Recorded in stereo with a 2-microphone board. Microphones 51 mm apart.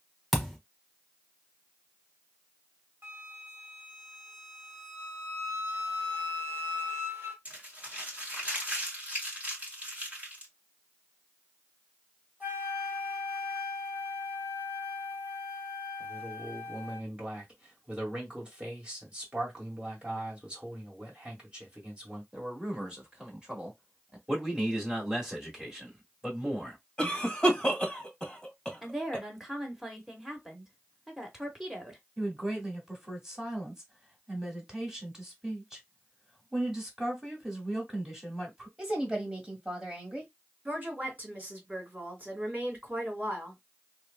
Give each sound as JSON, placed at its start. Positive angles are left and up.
{"t": 0.3, "sound": "a thud", "side_deg": 0, "distance_m": 1.1}
{"t": 3.0, "sound": "a flute", "side_deg": -50, "distance_m": 0.9}
{"t": 7.5, "sound": "crumpling", "side_deg": -25, "distance_m": 2.5}
{"t": 12.4, "sound": "a flute", "side_deg": -30, "distance_m": 2.5}
{"t": 16.0, "sound": "a man speaking", "side_deg": -20, "distance_m": 1.7}
{"t": 22.3, "sound": "a man speaking", "side_deg": -15, "distance_m": 1.3}
{"t": 24.3, "sound": "a man speaking", "side_deg": -15, "distance_m": 1.4}
{"t": 27.0, "sound": "a cough", "side_deg": 10, "distance_m": 1.4}
{"t": 28.8, "sound": "a woman speaking", "side_deg": -5, "distance_m": 0.9}
{"t": 32.2, "sound": "a woman speaking", "side_deg": -10, "distance_m": 1.4}
{"t": 38.8, "sound": "a woman speaking", "side_deg": -20, "distance_m": 1.1}
{"t": 40.6, "sound": "a woman speaking", "side_deg": -30, "distance_m": 2.5}